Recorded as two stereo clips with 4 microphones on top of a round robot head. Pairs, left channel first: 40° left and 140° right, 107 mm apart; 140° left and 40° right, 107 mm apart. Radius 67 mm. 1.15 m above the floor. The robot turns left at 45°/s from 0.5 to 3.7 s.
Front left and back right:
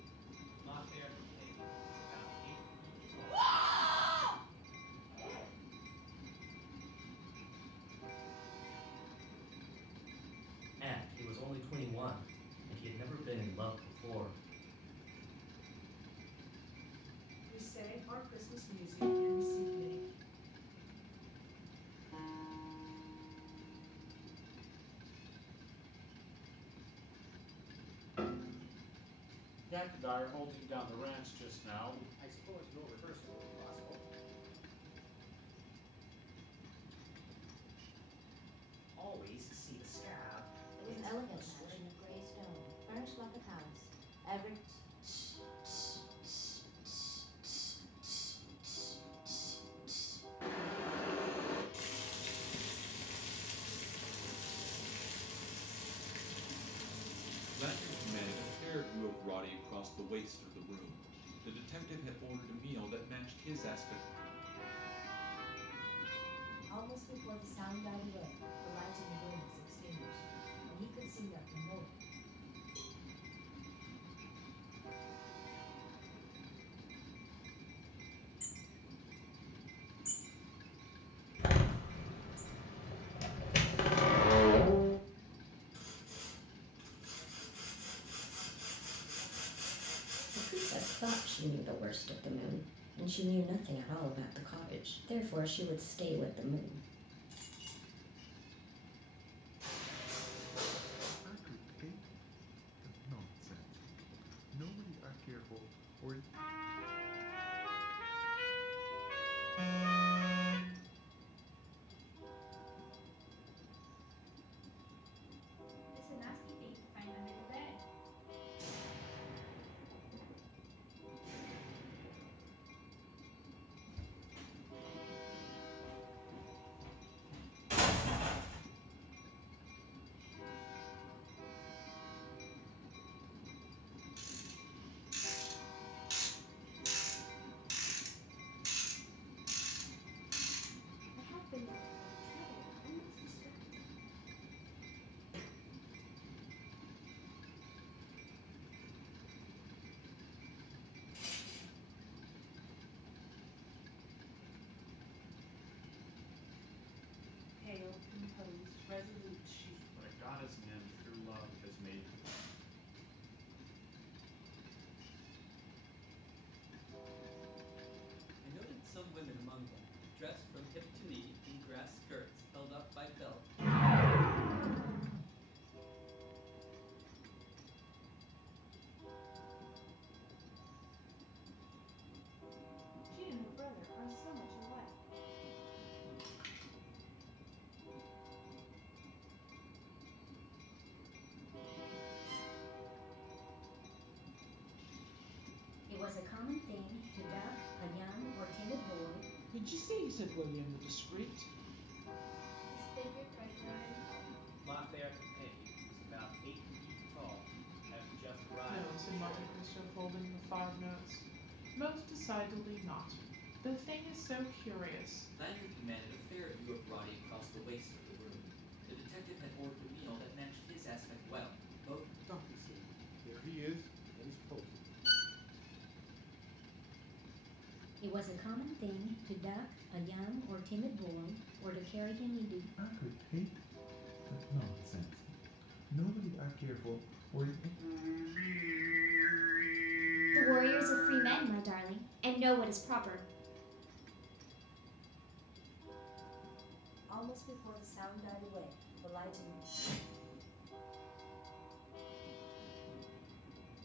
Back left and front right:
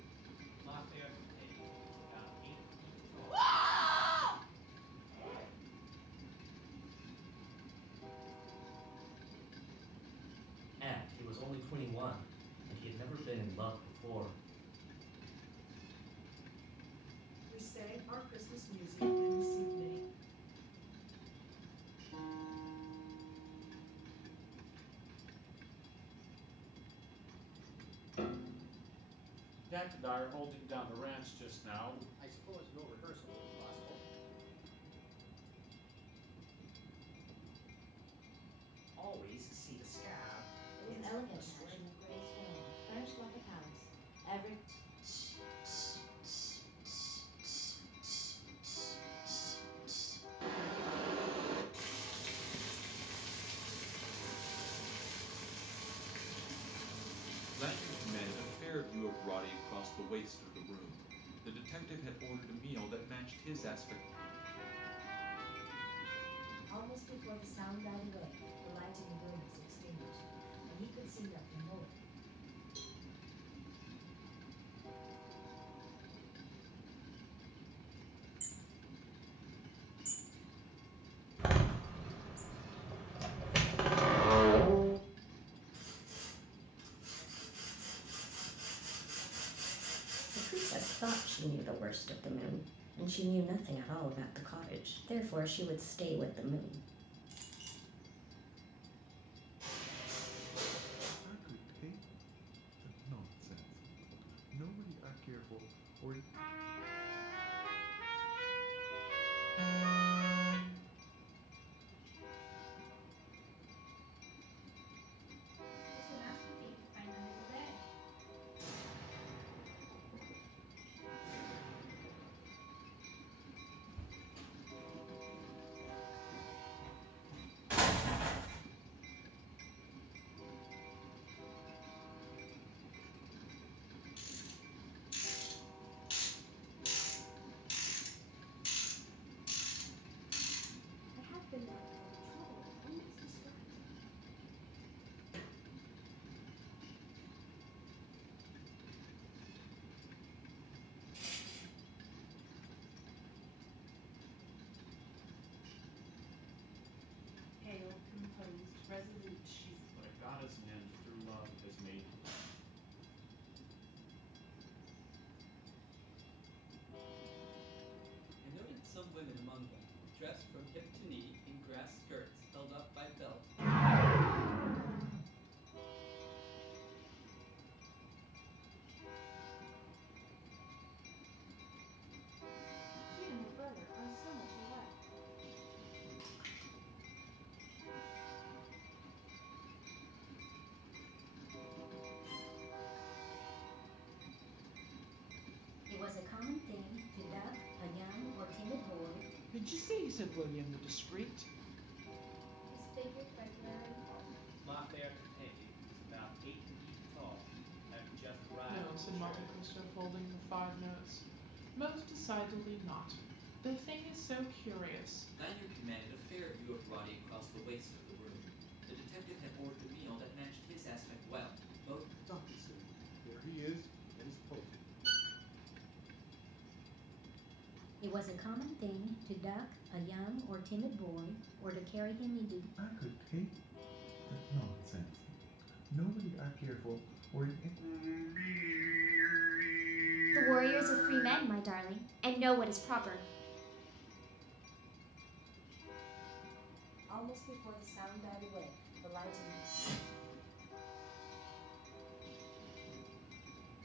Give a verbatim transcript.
My favorite cake is about eight inches long. And he was only twenty-one, and he had never been in love before. We sang our Christmas music and received many. Jack and I are holding down the ranch just now. I suppose no rehearsal will be possible. Always see the scab. It was it's an elegant mansion of grey stone, furnished like a palace. Every Blanchard's men hair grew up ruddy across the waist of the room. The detective had ordered a meal that matched his aspect. Almost before the sound died away, the light in the room was extinguished, and he could see nothing more. The princess thought she knew the worst of the moon, and she knew nothing at all about the cottage. Therefore, she would stay with the moon. Sacred cake? Nonsense. Nobody act careful, or... It's the nasty thing you find under the bed. I have been out for trouble, almost distracted. Pale, composed, resolute, she's... But a goddess nymph through love has made her. I noted some women among them, dressed from hip to knee in grass skirts held up by belt. She and her brother are so much alike. It was a common thing to duck a young or timid boy. Did you say you said William the Discreet? His figure regular and tall. My favorite cake was about eight feet tall, and just right. No, said Monte Cristo, folding the five notes. Most decidedly not. The thing is so curious. Lanyard commanded a fair view of Roddy across the waist of the room. The detective had ordered a meal that matched his aspect well. Both... Don't be silly. There he is, at his post. It was a common thing to duck a young or timid boy, or to carry him into... Sacred cake? Nonsense. Nobody act careful, or... The warriors are free men, my darling, and know what is proper. Almost before the sound died away, the light in...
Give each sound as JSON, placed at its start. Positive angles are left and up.
{"t": 0.6, "sound": "a man speaking", "azimuth_deg": 15, "distance_m": 1.4}
{"t": 3.3, "sound": "a scream", "azimuth_deg": -125, "distance_m": 0.9}
{"t": 5.1, "sound": "a zipper", "azimuth_deg": -40, "distance_m": 2.5}
{"t": 10.8, "sound": "a man speaking", "azimuth_deg": -75, "distance_m": 1.3}
{"t": 17.5, "sound": "a woman speaking", "azimuth_deg": -15, "distance_m": 1.8}
{"t": 19.0, "sound": "a guitar", "azimuth_deg": 165, "distance_m": 0.8}
{"t": 22.1, "sound": "a guitar", "azimuth_deg": -50, "distance_m": 2.0}
{"t": 28.2, "sound": "a piano", "azimuth_deg": 120, "distance_m": 0.6}
{"t": 29.7, "sound": "a man speaking", "azimuth_deg": 0, "distance_m": 1.7}
{"t": 32.2, "sound": "a man speaking", "azimuth_deg": -5, "distance_m": 1.1}
{"t": 39.0, "sound": "a man speaking", "azimuth_deg": -5, "distance_m": 2.0}
{"t": 40.8, "sound": "a woman speaking", "azimuth_deg": 165, "distance_m": 0.9}
{"t": 44.7, "sound": "a hiss", "azimuth_deg": -90, "distance_m": 0.9}
{"t": 50.4, "sound": "boiling", "azimuth_deg": -25, "distance_m": 0.6}
{"t": 51.7, "sound": "boiling", "azimuth_deg": 55, "distance_m": 0.5}
{"t": 57.6, "sound": "a man speaking", "azimuth_deg": -135, "distance_m": 0.8}
{"t": 64.1, "sound": "a trumpet", "azimuth_deg": -130, "distance_m": 1.4}
{"t": 66.7, "sound": "a woman speaking", "azimuth_deg": -55, "distance_m": 1.5}
{"t": 72.8, "sound": "a cowbell", "azimuth_deg": -45, "distance_m": 2.5}
{"t": 78.4, "sound": "hammering", "azimuth_deg": -45, "distance_m": 2.0}
{"t": 81.4, "sound": "a door slam", "azimuth_deg": 45, "distance_m": 0.6}
{"t": 85.7, "sound": "sawing", "azimuth_deg": -40, "distance_m": 1.7}
{"t": 90.3, "sound": "a woman speaking", "azimuth_deg": -110, "distance_m": 0.8}
{"t": 97.3, "sound": "a clink", "azimuth_deg": -40, "distance_m": 0.6}
{"t": 99.6, "sound": "footsteps", "azimuth_deg": -75, "distance_m": 1.5}
{"t": 101.2, "sound": "a man speaking", "azimuth_deg": -50, "distance_m": 0.5}
{"t": 106.3, "sound": "a trumpet", "azimuth_deg": -35, "distance_m": 1.9}
{"t": 109.6, "sound": "an alarm", "azimuth_deg": -55, "distance_m": 1.9}
{"t": 115.9, "sound": "a woman speaking", "azimuth_deg": -40, "distance_m": 2.5}
{"t": 118.6, "sound": "an explosion", "azimuth_deg": -155, "distance_m": 0.9}
{"t": 123.9, "sound": "footsteps", "azimuth_deg": 170, "distance_m": 1.5}
{"t": 127.7, "sound": "an explosion", "azimuth_deg": -120, "distance_m": 1.5}
{"t": 134.2, "sound": "a rattle", "azimuth_deg": 170, "distance_m": 0.9}
{"t": 141.2, "sound": "a woman speaking", "azimuth_deg": 5, "distance_m": 1.7}
{"t": 145.3, "sound": "a snare drum", "azimuth_deg": -140, "distance_m": 1.5}
{"t": 151.1, "sound": "a rattle", "azimuth_deg": -35, "distance_m": 2.0}
{"t": 157.6, "sound": "a woman speaking", "azimuth_deg": -30, "distance_m": 2.0}
{"t": 159.9, "sound": "a man speaking", "azimuth_deg": -30, "distance_m": 2.0}
{"t": 162.2, "sound": "a crack", "azimuth_deg": 0, "distance_m": 1.2}
{"t": 168.4, "sound": "a man speaking", "azimuth_deg": -50, "distance_m": 1.1}
{"t": 173.6, "sound": "a whoosh", "azimuth_deg": -115, "distance_m": 1.1}
{"t": 183.1, "sound": "a woman speaking", "azimuth_deg": 0, "distance_m": 1.6}
{"t": 186.2, "sound": "chewing", "azimuth_deg": 90, "distance_m": 0.6}
{"t": 192.2, "sound": "a violin", "azimuth_deg": 165, "distance_m": 0.8}
{"t": 195.9, "sound": "a woman speaking", "azimuth_deg": 5, "distance_m": 1.8}
{"t": 199.5, "sound": "a woman speaking", "azimuth_deg": -120, "distance_m": 0.6}
{"t": 202.7, "sound": "a woman speaking", "azimuth_deg": -25, "distance_m": 1.7}
{"t": 204.6, "sound": "a man speaking", "azimuth_deg": -35, "distance_m": 1.7}
{"t": 208.7, "sound": "a woman speaking", "azimuth_deg": -75, "distance_m": 0.8}
{"t": 215.4, "sound": "a man speaking", "azimuth_deg": -30, "distance_m": 1.6}
{"t": 222.3, "sound": "a man speaking", "azimuth_deg": 165, "distance_m": 0.7}
{"t": 225.0, "sound": "a violin", "azimuth_deg": -25, "distance_m": 2.0}
{"t": 228.0, "sound": "a woman speaking", "azimuth_deg": -95, "distance_m": 0.6}
{"t": 232.8, "sound": "a man speaking", "azimuth_deg": 70, "distance_m": 0.6}
{"t": 237.8, "sound": "singing", "azimuth_deg": -70, "distance_m": 1.1}
{"t": 240.3, "sound": "a woman speaking", "azimuth_deg": -125, "distance_m": 0.7}
{"t": 247.1, "sound": "a woman speaking", "azimuth_deg": 0, "distance_m": 1.7}
{"t": 249.6, "sound": "a thud", "azimuth_deg": -25, "distance_m": 1.8}